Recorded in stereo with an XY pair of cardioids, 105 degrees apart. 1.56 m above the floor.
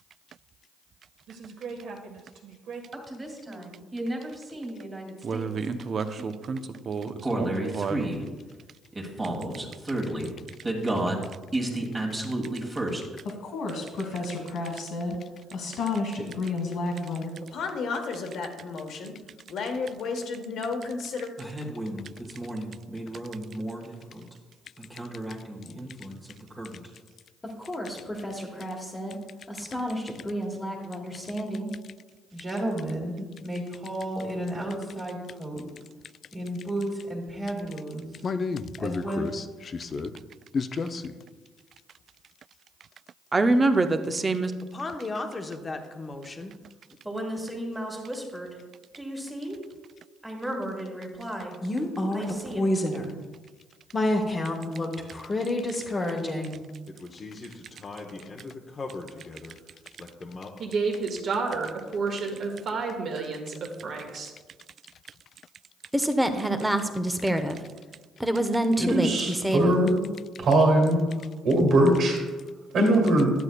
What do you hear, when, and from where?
1.3 s a woman speaking: 70° right, 1.4 m
2.9 s a woman speaking: 20° right, 2.5 m
5.2 s a man speaking: 45° right, 0.6 m
7.2 s a man speaking: 25° right, 1.6 m
13.2 s a woman speaking: 70° left, 1.8 m
17.4 s a woman speaking: 65° left, 1.2 m
21.4 s a man speaking: 20° right, 1.4 m
27.4 s a woman speaking: 15° left, 1.3 m
32.3 s a woman speaking: 25° right, 2 m
38.2 s a man speaking: 40° left, 0.6 m
43.3 s a woman speaking: 25° right, 0.5 m
44.6 s a woman speaking: 25° left, 0.9 m
47.0 s a woman speaking: 5° right, 2 m
51.6 s a woman speaking: 25° left, 1.1 m
53.9 s a woman speaking: 30° left, 1.0 m
56.9 s a man speaking: 35° left, 0.8 m
60.6 s a woman speaking: 55° right, 1.5 m
65.9 s a woman speaking: 5° right, 0.7 m
68.8 s a man speaking: 60° right, 1.9 m